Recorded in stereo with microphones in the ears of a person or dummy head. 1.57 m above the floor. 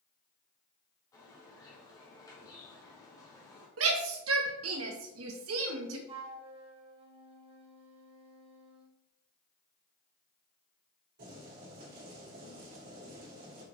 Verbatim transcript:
Mister Penis, you seem to...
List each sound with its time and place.
1.1 s a bird: 20° left (ahead or behind), 1.5 m
3.8 s a shout: 85° right, 1.4 m
6.1 s a flute: 30° right (ahead or behind), 1.0 m
11.2 s boiling: 50° right (ahead or behind), 3 m